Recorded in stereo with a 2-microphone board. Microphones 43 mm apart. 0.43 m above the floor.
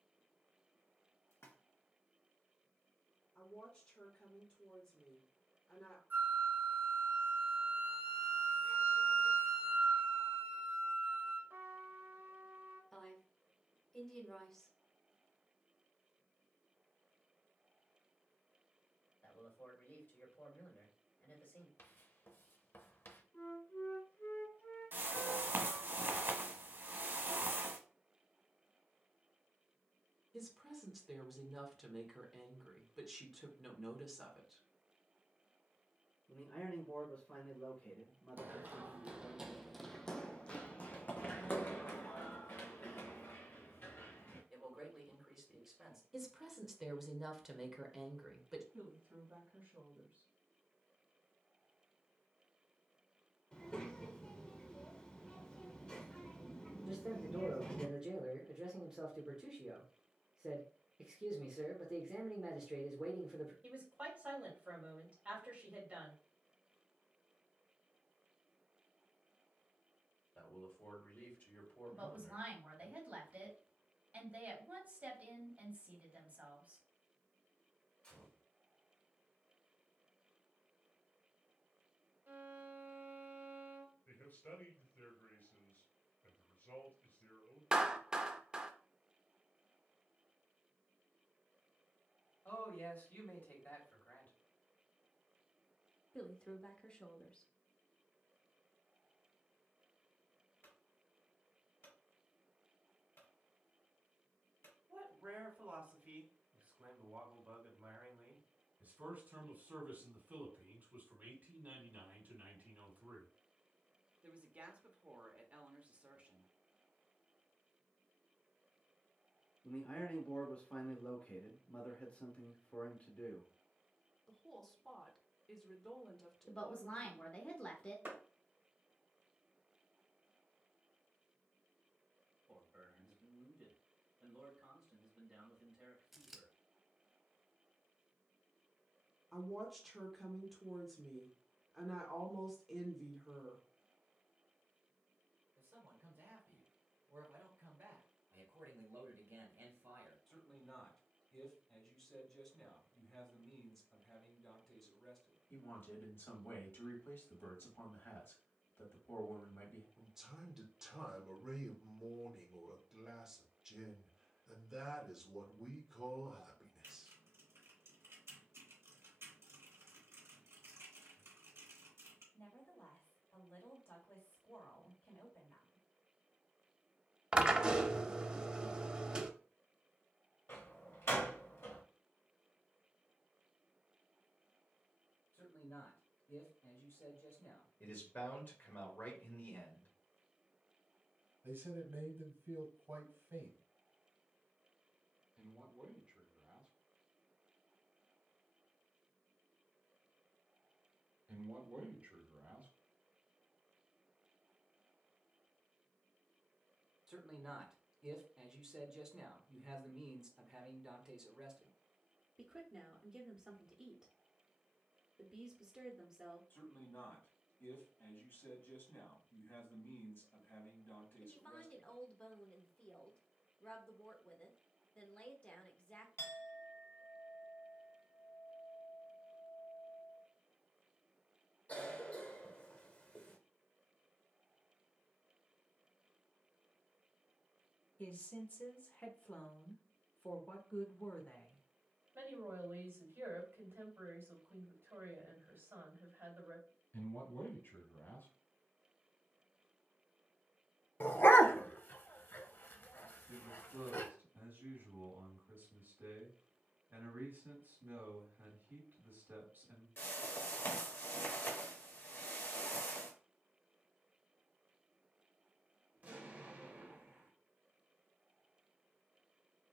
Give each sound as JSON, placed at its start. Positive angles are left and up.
{"t": 1.3, "sound": "a splash", "side_deg": 75, "distance_m": 1.6}
{"t": 3.4, "sound": "a woman speaking", "side_deg": 25, "distance_m": 1.5}
{"t": 6.1, "sound": "a flute", "side_deg": -45, "distance_m": 2.0}
{"t": 11.5, "sound": "a trumpet", "side_deg": -60, "distance_m": 1.0}
{"t": 12.9, "sound": "a woman speaking", "side_deg": 10, "distance_m": 1.4}
{"t": 19.2, "sound": "a man speaking", "side_deg": 50, "distance_m": 2.0}
{"t": 21.8, "sound": "writing", "side_deg": 50, "distance_m": 0.7}
{"t": 23.3, "sound": "a flute", "side_deg": 70, "distance_m": 1.7}
{"t": 24.9, "sound": "a whoosh", "side_deg": -55, "distance_m": 1.1}
{"t": 30.3, "sound": "a woman speaking", "side_deg": 0, "distance_m": 1.1}
{"t": 36.3, "sound": "a man speaking", "side_deg": 30, "distance_m": 1.6}
{"t": 38.4, "sound": "running footsteps", "side_deg": -50, "distance_m": 0.8}
{"t": 44.5, "sound": "a man speaking", "side_deg": -5, "distance_m": 2.0}
{"t": 46.1, "sound": "a woman speaking", "side_deg": -5, "distance_m": 1.0}
{"t": 48.7, "sound": "a woman speaking", "side_deg": -35, "distance_m": 2.0}
{"t": 53.5, "sound": "a child speaking", "side_deg": 20, "distance_m": 1.0}
{"t": 56.9, "sound": "a man speaking", "side_deg": -15, "distance_m": 1.1}
{"t": 63.6, "sound": "a woman speaking", "side_deg": -30, "distance_m": 2.5}
{"t": 70.3, "sound": "a man speaking", "side_deg": 35, "distance_m": 2.5}
{"t": 71.9, "sound": "a woman speaking", "side_deg": -35, "distance_m": 3.0}
{"t": 78.0, "sound": "a gunshot", "side_deg": 25, "distance_m": 2.0}
{"t": 82.3, "sound": "a violin", "side_deg": -45, "distance_m": 0.6}
{"t": 84.1, "sound": "a man speaking", "side_deg": 50, "distance_m": 2.5}
{"t": 87.7, "sound": "a clap", "side_deg": -20, "distance_m": 0.6}
{"t": 92.5, "sound": "a man speaking", "side_deg": 50, "distance_m": 2.5}
{"t": 96.1, "sound": "a woman speaking", "side_deg": 20, "distance_m": 0.8}
{"t": 100.6, "sound": "a clunk", "side_deg": 65, "distance_m": 2.0}
{"t": 104.9, "sound": "a man speaking", "side_deg": -40, "distance_m": 1.6}
{"t": 108.8, "sound": "a man speaking", "side_deg": -35, "distance_m": 3.0}
{"t": 114.2, "sound": "a woman speaking", "side_deg": -35, "distance_m": 1.0}
{"t": 119.6, "sound": "a man speaking", "side_deg": 25, "distance_m": 0.9}
{"t": 124.3, "sound": "a woman speaking", "side_deg": 5, "distance_m": 1.1}
{"t": 126.5, "sound": "a woman speaking", "side_deg": 25, "distance_m": 0.8}
{"t": 128.1, "sound": "a clap", "side_deg": -45, "distance_m": 1.7}
{"t": 132.5, "sound": "a man speaking", "side_deg": -20, "distance_m": 1.8}
{"t": 136.1, "sound": "scissors", "side_deg": -5, "distance_m": 0.7}
{"t": 139.3, "sound": "a woman speaking", "side_deg": 0, "distance_m": 1.0}
{"t": 145.6, "sound": "a man speaking", "side_deg": -55, "distance_m": 1.9}
{"t": 148.3, "sound": "a man speaking", "side_deg": -65, "distance_m": 3.0}
{"t": 150.3, "sound": "a man speaking", "side_deg": 10, "distance_m": 1.4}
{"t": 155.5, "sound": "a man speaking", "side_deg": 60, "distance_m": 2.5}
{"t": 160.0, "sound": "a man speaking", "side_deg": -10, "distance_m": 1.0}
{"t": 166.8, "sound": "typing on a keyboard", "side_deg": -70, "distance_m": 2.0}
{"t": 172.3, "sound": "a woman speaking", "side_deg": 50, "distance_m": 2.5}
{"t": 177.3, "sound": "a drill", "side_deg": -25, "distance_m": 0.6}
{"t": 180.5, "sound": "a door slam", "side_deg": 65, "distance_m": 1.3}
{"t": 185.3, "sound": "a man speaking", "side_deg": 60, "distance_m": 1.3}
{"t": 187.8, "sound": "a man speaking", "side_deg": 50, "distance_m": 1.5}
{"t": 191.4, "sound": "a man speaking", "side_deg": -60, "distance_m": 1.6}
{"t": 195.4, "sound": "a man speaking", "side_deg": -25, "distance_m": 1.1}
{"t": 201.3, "sound": "a man speaking", "side_deg": -35, "distance_m": 1.7}
{"t": 207.1, "sound": "a man speaking", "side_deg": -15, "distance_m": 1.1}
{"t": 212.4, "sound": "a woman speaking", "side_deg": -15, "distance_m": 0.9}
{"t": 216.5, "sound": "a man speaking", "side_deg": 55, "distance_m": 2.0}
{"t": 221.2, "sound": "a woman speaking", "side_deg": 25, "distance_m": 0.8}
{"t": 226.2, "sound": "a clink", "side_deg": 65, "distance_m": 1.6}
{"t": 231.7, "sound": "a cough", "side_deg": 35, "distance_m": 1.3}
{"t": 238.0, "sound": "a woman speaking", "side_deg": 35, "distance_m": 0.9}
{"t": 242.1, "sound": "a woman speaking", "side_deg": -60, "distance_m": 2.5}
{"t": 246.9, "sound": "a man speaking", "side_deg": 55, "distance_m": 2.5}
{"t": 251.0, "sound": "a dog barking", "side_deg": 50, "distance_m": 0.6}
{"t": 253.3, "sound": "a man speaking", "side_deg": -45, "distance_m": 3.0}
{"t": 260.0, "sound": "a whoosh", "side_deg": 55, "distance_m": 1.4}
{"t": 265.9, "sound": "an explosion", "side_deg": -35, "distance_m": 2.0}